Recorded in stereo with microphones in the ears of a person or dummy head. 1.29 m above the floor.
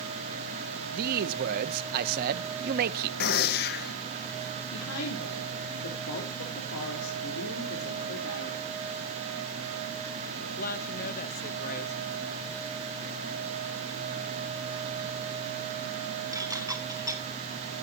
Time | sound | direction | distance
0.9 | a man speaking | 55° right (ahead or behind) | 1.0 m
3.2 | a gunshot | 50° left (ahead or behind) | 1.4 m
4.7 | a woman speaking | 90° left | 4 m
10.6 | a woman speaking | 50° left (ahead or behind) | 1.8 m
16.3 | dishes clattering | 15° right (ahead or behind) | 2 m